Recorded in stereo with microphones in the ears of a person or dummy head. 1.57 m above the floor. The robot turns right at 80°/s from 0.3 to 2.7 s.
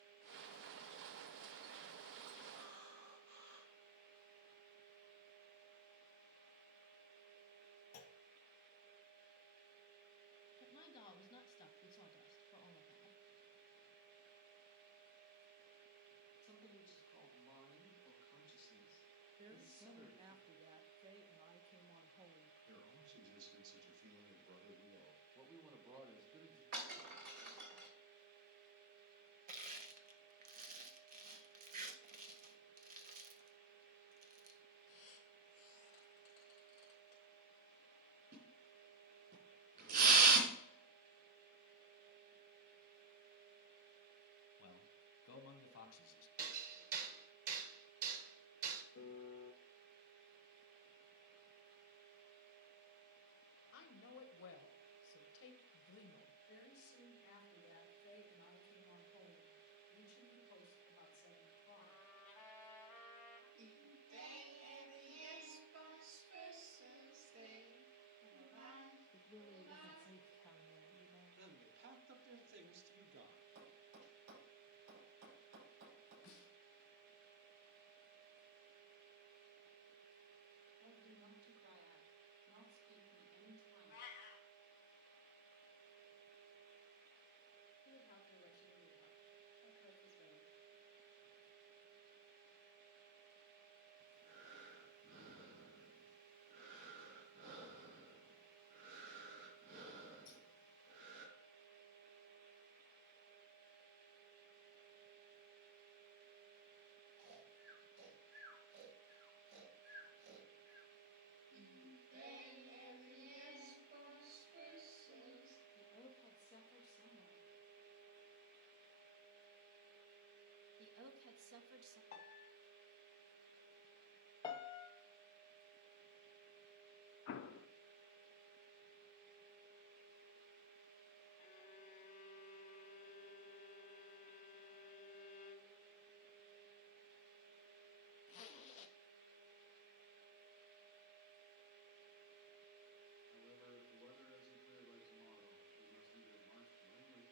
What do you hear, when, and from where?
2.5 s breathing: 40° right (ahead or behind), 1.6 m; by 3.8 s 55° right (ahead or behind), 1.6 m
7.9 s a clunk: 50° left (ahead or behind), 0.6 m
10.6 s a woman speaking: 25° left (ahead or behind), 0.7 m
16.4 s a man speaking: 15° right (ahead or behind), 2.5 m
19.4 s a woman speaking: 30° right (ahead or behind), 0.8 m
22.6 s a man speaking: 70° right (ahead or behind), 2.5 m
25.4 s a man speaking: 15° right (ahead or behind), 1.3 m
26.7 s breaking glass: 55° right (ahead or behind), 3 m
29.5 s crushing: 40° right (ahead or behind), 0.7 m
34.9 s a squeak: 40° left (ahead or behind), 3 m
38.3 s a splash: 55° right (ahead or behind), 4.5 m
44.6 s a man speaking: 80° left, 1.2 m
46.4 s hammering: 50° right (ahead or behind), 1.4 m
49.0 s a piano: 85° left, 0.9 m
53.7 s a woman speaking: 80° left, 1.4 m
56.5 s a woman speaking: 55° left (ahead or behind), 3 m
61.8 s a trumpet: 10° left (ahead or behind), 2.5 m
63.5 s singing: 75° right (ahead or behind), 1.2 m
69.1 s a woman speaking: 5° left (ahead or behind), 0.7 m
71.4 s a man speaking: 60° right (ahead or behind), 1.2 m
73.5 s tapping: 65° right (ahead or behind), 5 m
76.2 s a snare drum: 55° left (ahead or behind), 3.5 m
80.8 s a woman speaking: 70° right (ahead or behind), 4.5 m
83.9 s a cat meowing: 50° left (ahead or behind), 1.6 m
87.8 s a woman speaking: 55° left (ahead or behind), 1.5 m
94.0 s breathing: 65° right (ahead or behind), 4.5 m
100.2 s scissors: 10° left (ahead or behind), 3 m
107.2 s snoring: 70° right (ahead or behind), 3.5 m
111.5 s singing: 55° right (ahead or behind), 4.5 m
115.8 s a woman speaking: 20° left (ahead or behind), 2 m
120.8 s a woman speaking: 80° right, 1.3 m
122.1 s a piano: 50° left (ahead or behind), 0.8 m
124.4 s a piano: 25° left (ahead or behind), 0.9 m
127.3 s an explosion: 70° left (ahead or behind), 0.6 m
131.4 s a violin: 40° left (ahead or behind), 0.5 m
138.3 s a zipper: 40° left (ahead or behind), 0.5 m
143.3 s a man speaking: 15° left (ahead or behind), 3 m